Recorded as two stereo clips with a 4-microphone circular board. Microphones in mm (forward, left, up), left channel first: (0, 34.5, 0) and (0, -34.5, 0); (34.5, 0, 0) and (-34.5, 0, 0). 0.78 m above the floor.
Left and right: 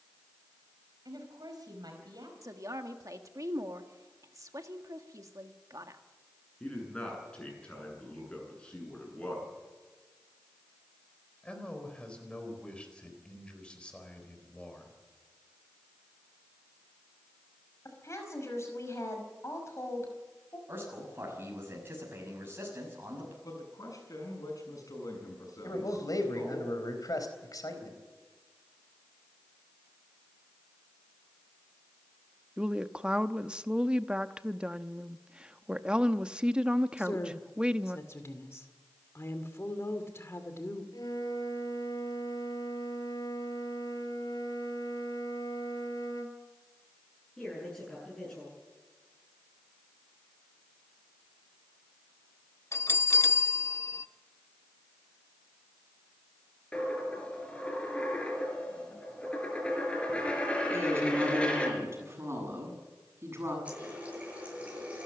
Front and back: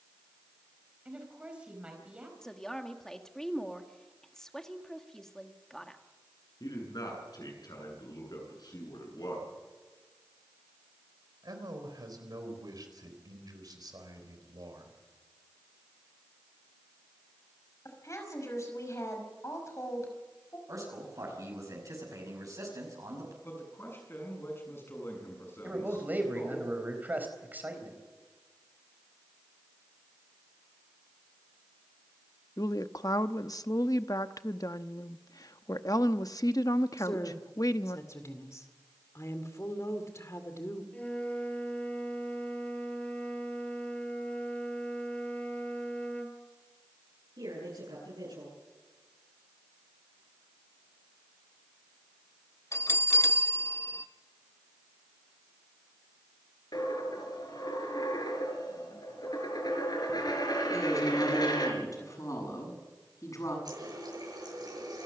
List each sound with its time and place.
1.1 s a woman speaking: 105° right, 4 m
2.4 s a woman speaking: 80° right, 1.7 m
6.6 s a man speaking: 15° left, 8 m
11.4 s a man speaking: 165° left, 4 m
17.9 s a woman speaking: 45° left, 5.5 m
20.7 s a man speaking: 145° right, 6.5 m
23.4 s a man speaking: 55° left, 7 m
25.6 s a man speaking: 115° left, 4 m
32.6 s a woman speaking: 15° right, 0.8 m
37.0 s a woman speaking: 40° left, 2 m
40.9 s a flute: 70° left, 3 m
47.4 s a man speaking: 170° left, 9 m
52.7 s a bell: 45° left, 0.7 m
56.7 s a dropped coin: 15° left, 4 m
60.7 s a woman speaking: 40° right, 7.5 m
63.6 s a running tap: 160° right, 7.5 m